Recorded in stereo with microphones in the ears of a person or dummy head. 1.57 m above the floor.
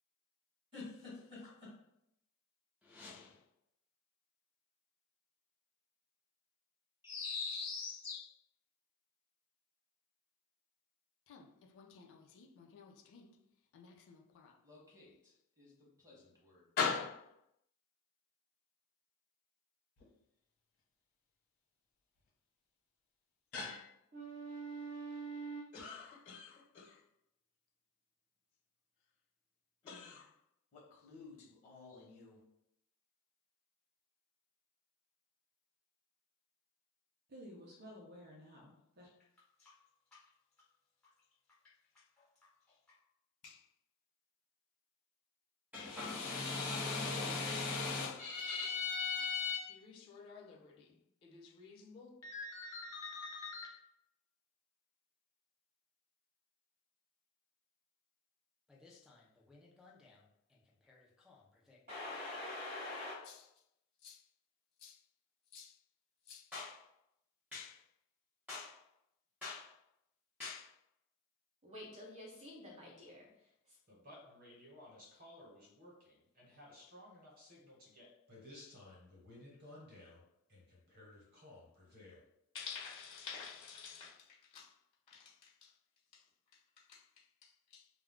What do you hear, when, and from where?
0.7 s a giggle: 25° right (ahead or behind), 1.5 m
2.8 s a whoosh: 10° right (ahead or behind), 0.9 m
7.0 s a bird: 5° right (ahead or behind), 0.6 m
11.3 s a woman speaking: 70° left (ahead or behind), 0.6 m
14.6 s a man speaking: 20° right (ahead or behind), 1.0 m
16.8 s a door slam: 45° left (ahead or behind), 1.0 m
20.0 s knocking: 55° left (ahead or behind), 1.4 m
24.1 s a flute: 40° right (ahead or behind), 0.8 m
25.7 s a cough: 30° left (ahead or behind), 1.1 m
30.7 s a man speaking: 45° left (ahead or behind), 1.0 m
37.3 s a woman speaking: 55° right (ahead or behind), 0.6 m
39.2 s a running tap: 10° left (ahead or behind), 0.9 m
43.4 s a finger snap: 55° left (ahead or behind), 1.4 m
45.7 s a hair dryer: 5° right (ahead or behind), 0.5 m
48.2 s a violin: 40° left (ahead or behind), 0.6 m
49.7 s a woman speaking: 30° left (ahead or behind), 1.0 m
52.2 s a ringtone: 25° left (ahead or behind), 0.6 m
58.7 s a man speaking: 5° right (ahead or behind), 0.6 m
61.9 s an explosion: 35° right (ahead or behind), 1.4 m
63.2 s a dropped coin: 40° left (ahead or behind), 1.9 m
66.5 s a clap: 5° right (ahead or behind), 0.8 m
71.6 s a woman speaking: 35° right (ahead or behind), 0.6 m
73.9 s a man speaking: 50° right (ahead or behind), 1.2 m
78.3 s a man speaking: 55° right (ahead or behind), 1.2 m
82.5 s frying: 30° left (ahead or behind), 1.2 m
84.2 s crushing: 30° left (ahead or behind), 1.3 m